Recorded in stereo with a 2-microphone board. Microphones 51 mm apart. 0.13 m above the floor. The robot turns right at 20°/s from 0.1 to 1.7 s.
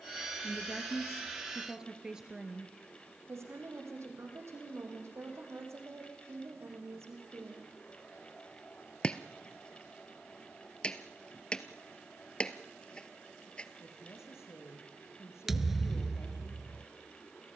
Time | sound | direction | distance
0.4 | a woman speaking | 5° left (ahead or behind) | 2 m
3.3 | a woman speaking | 70° right (ahead or behind) | 6.5 m
9.0 | chopping | 20° left (ahead or behind) | 1.0 m
13.8 | a woman speaking | 70° left (ahead or behind) | 4.5 m
15.5 | a thud | 5° right (ahead or behind) | 0.5 m